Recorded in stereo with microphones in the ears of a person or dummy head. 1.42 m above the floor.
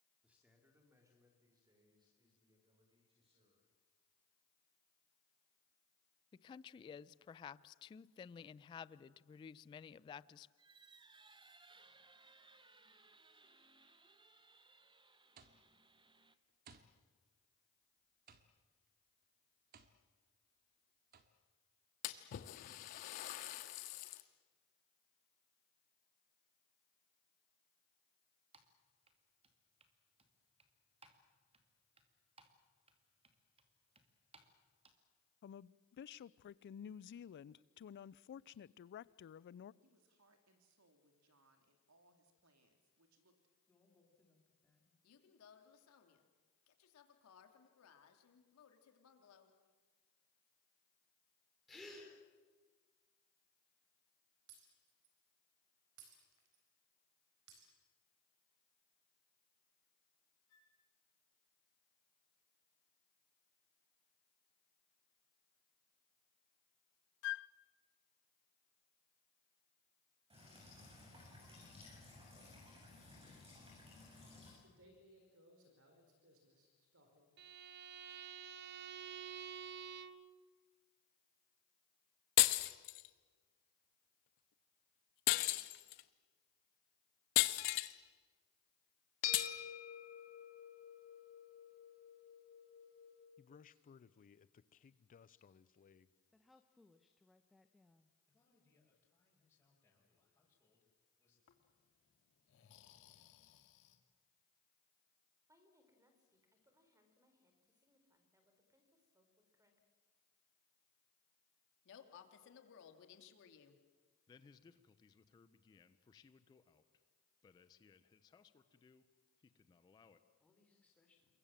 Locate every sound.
0.2 s a man speaking: 5° right (ahead or behind), 3.5 m; by 3.7 s 30° right (ahead or behind), 6.5 m
6.3 s a woman speaking: 25° left (ahead or behind), 0.7 m
10.6 s a squeak: 25° right (ahead or behind), 0.9 m
15.4 s an alarm clock: 50° right (ahead or behind), 1.5 m
22.0 s a splash: 45° left (ahead or behind), 1.3 m
28.5 s typing on a keyboard: 35° right (ahead or behind), 2.5 m
35.4 s a woman speaking: 55° left (ahead or behind), 0.6 m
39.8 s a woman speaking: 80° right, 3 m
43.7 s a woman speaking: 10° left (ahead or behind), 3 m
45.0 s a woman speaking: 85° left, 3.5 m
51.7 s a gasp: centre (ahead or behind), 9 m
54.5 s breaking glass: 75° right (ahead or behind), 4 m
60.5 s a flute: 75° left (ahead or behind), 8.5 m
67.2 s a flute: 55° left (ahead or behind), 0.6 m
70.3 s dripping: 25° right (ahead or behind), 7 m
74.6 s a man speaking: 65° right (ahead or behind), 4.5 m
77.4 s a violin: 60° right (ahead or behind), 1.0 m
82.4 s breaking glass: 45° left (ahead or behind), 0.9 m
89.2 s a bell: 40° left (ahead or behind), 3 m
93.4 s a man speaking: 40° left (ahead or behind), 0.9 m
96.3 s a woman speaking: centre (ahead or behind), 1.1 m
98.3 s a man speaking: 10° left (ahead or behind), 7.5 m
101.5 s snoring: 65° left (ahead or behind), 3 m
105.5 s a woman speaking: 15° right (ahead or behind), 4 m
111.8 s a woman speaking: 65° left (ahead or behind), 3 m
114.3 s a man speaking: 20° left (ahead or behind), 1.1 m
120.4 s a man speaking: 5° left (ahead or behind), 4 m